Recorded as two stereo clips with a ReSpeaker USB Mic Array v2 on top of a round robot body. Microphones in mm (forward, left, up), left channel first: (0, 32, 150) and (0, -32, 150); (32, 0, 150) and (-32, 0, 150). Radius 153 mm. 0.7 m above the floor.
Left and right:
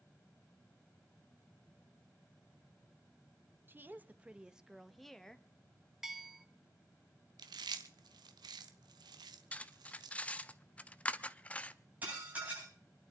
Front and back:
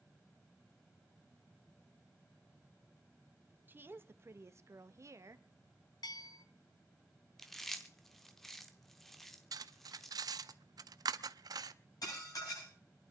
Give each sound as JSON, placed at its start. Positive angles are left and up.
{"t": 3.7, "sound": "a woman speaking", "azimuth_deg": -135, "distance_m": 1.5}
{"t": 6.0, "sound": "a bell", "azimuth_deg": -5, "distance_m": 1.0}
{"t": 7.4, "sound": "chewing", "azimuth_deg": -85, "distance_m": 0.6}
{"t": 9.5, "sound": "cutlery clinking", "azimuth_deg": 160, "distance_m": 0.6}
{"t": 12.0, "sound": "dishes clattering", "azimuth_deg": -20, "distance_m": 8.5}